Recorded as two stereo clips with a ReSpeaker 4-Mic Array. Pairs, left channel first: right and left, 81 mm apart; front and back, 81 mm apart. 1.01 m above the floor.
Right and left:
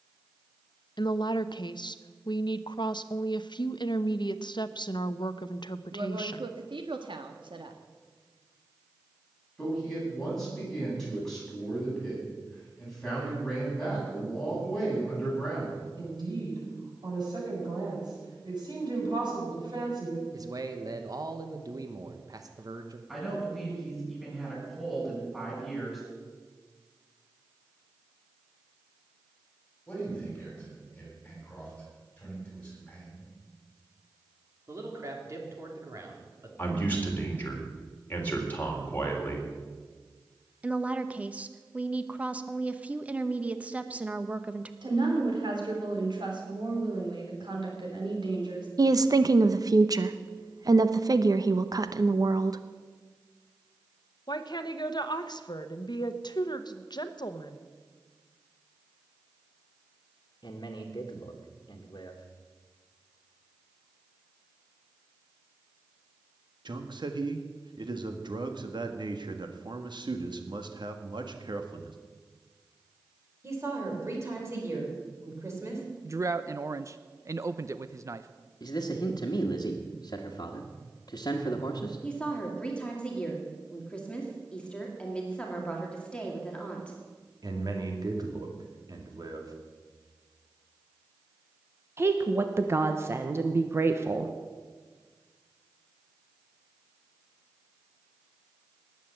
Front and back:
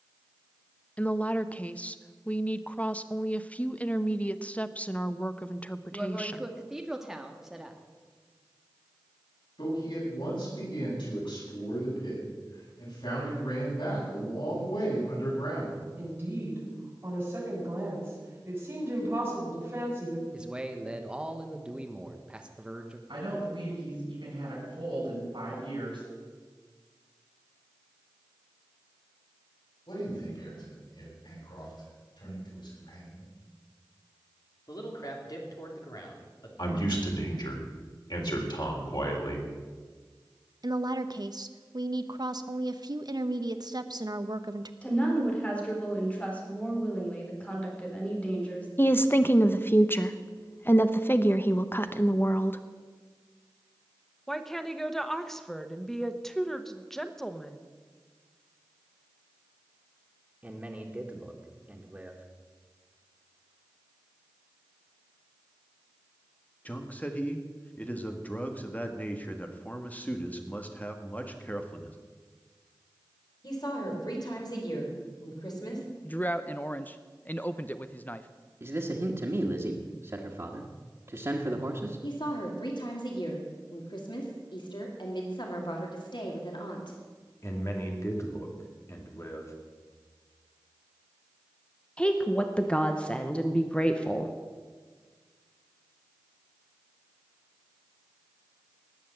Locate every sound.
1.0 s a woman speaking: 70° right, 0.7 m
5.9 s a woman speaking: 95° left, 1.5 m
9.6 s a man speaking: 5° right, 9 m
16.0 s a woman speaking: 120° left, 7.5 m
20.3 s a man speaking: 105° left, 1.2 m
23.1 s a woman speaking: 175° left, 7 m
29.9 s a man speaking: 15° right, 7.5 m
34.7 s a man speaking: 40° left, 3 m
36.6 s a man speaking: 25° right, 3.5 m
40.6 s a woman speaking: 160° left, 0.9 m
44.8 s a woman speaking: 70° left, 4 m
48.8 s a woman speaking: 60° left, 0.7 m
54.3 s a woman speaking: 85° right, 0.9 m
60.4 s a man speaking: 110° right, 1.5 m
66.7 s a man speaking: 70° left, 1.5 m
73.4 s a woman speaking: 35° left, 3.5 m
76.0 s a man speaking: 55° left, 0.6 m
78.6 s a man speaking: 130° right, 1.3 m
82.0 s a woman speaking: 15° right, 2 m
87.4 s a man speaking: 50° left, 2.5 m
92.0 s a woman speaking: 65° left, 0.9 m